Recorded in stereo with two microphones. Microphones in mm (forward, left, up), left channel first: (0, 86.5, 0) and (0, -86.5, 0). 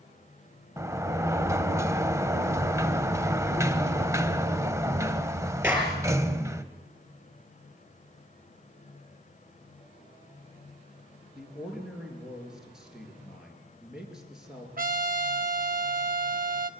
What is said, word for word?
The ordinary royalist state of mind makes the self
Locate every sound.
0.8 s a sliding door: 15° right (ahead or behind), 0.9 m
5.6 s a clap: 15° right (ahead or behind), 4.5 m
11.3 s a man speaking: 5° right (ahead or behind), 4 m
14.8 s a trumpet: 50° right (ahead or behind), 0.7 m